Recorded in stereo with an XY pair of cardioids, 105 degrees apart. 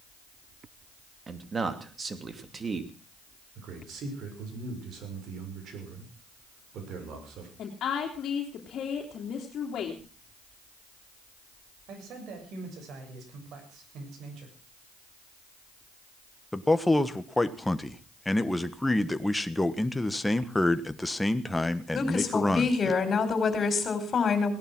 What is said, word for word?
and not simply fatigue. A great secret was new to some of the younger children, but their love suffered. And I please to pay it to Mister Waite. I've said that human society is complex in its nature. The buffaloes were quite plenty, and it was agreed that we should go into the same herd at the same time and Lucas make a run. Lucas won't be here, and now the weather is so fine.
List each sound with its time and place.
1.3 s a man speaking: 30° right, 2.5 m
3.5 s a man speaking: 65° right, 6.5 m
7.6 s a woman speaking: 60° left, 3 m
11.9 s a man speaking: 70° right, 7 m
16.5 s a man speaking: 10° left, 1.4 m
21.9 s a woman speaking: 40° left, 5 m